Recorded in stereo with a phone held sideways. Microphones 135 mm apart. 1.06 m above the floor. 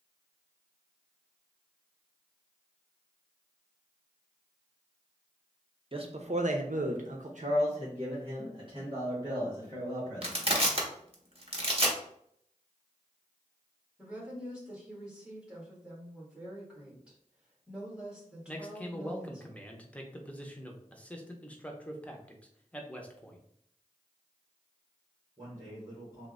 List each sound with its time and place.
5.9 s a man speaking: 40° right (ahead or behind), 0.6 m; by 10.4 s 30° right (ahead or behind), 2.0 m
10.2 s crushing: 45° right (ahead or behind), 0.8 m
14.0 s a woman speaking: 5° right (ahead or behind), 1.6 m
18.5 s a man speaking: 10° left (ahead or behind), 0.6 m
25.4 s a man speaking: 25° right (ahead or behind), 1.6 m